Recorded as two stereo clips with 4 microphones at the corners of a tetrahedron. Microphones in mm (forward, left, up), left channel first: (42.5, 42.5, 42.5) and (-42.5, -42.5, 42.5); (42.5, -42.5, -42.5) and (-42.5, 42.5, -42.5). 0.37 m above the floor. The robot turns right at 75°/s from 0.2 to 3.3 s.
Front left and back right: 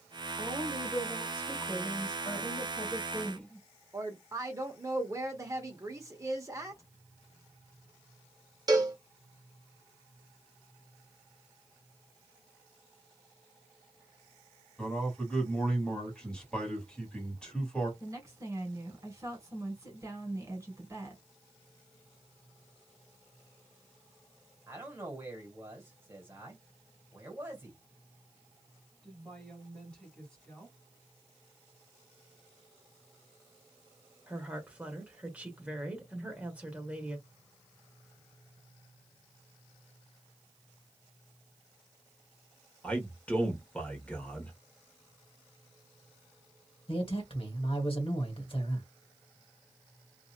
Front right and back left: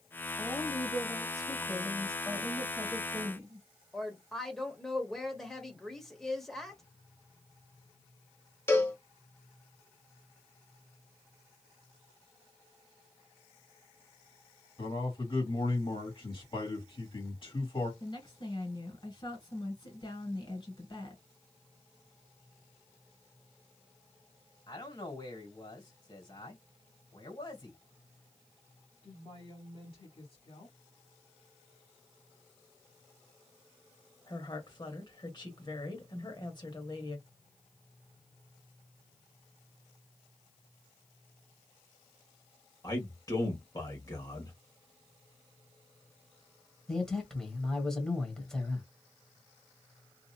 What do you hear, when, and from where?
0.4 s a woman speaking: 100° right, 1.4 m; by 3.6 s 120° left, 1.4 m
3.9 s a woman speaking: 130° right, 0.9 m
8.7 s a cowbell: 100° right, 0.9 m
14.8 s a man speaking: 35° right, 2.0 m
18.0 s a woman speaking: 80° right, 2 m
24.7 s a man speaking: 75° right, 2.0 m
29.0 s a woman speaking: 35° right, 2.0 m
34.3 s a woman speaking: 60° right, 1.3 m
42.8 s a man speaking: 25° right, 1.3 m
46.9 s a man speaking: 40° left, 1.4 m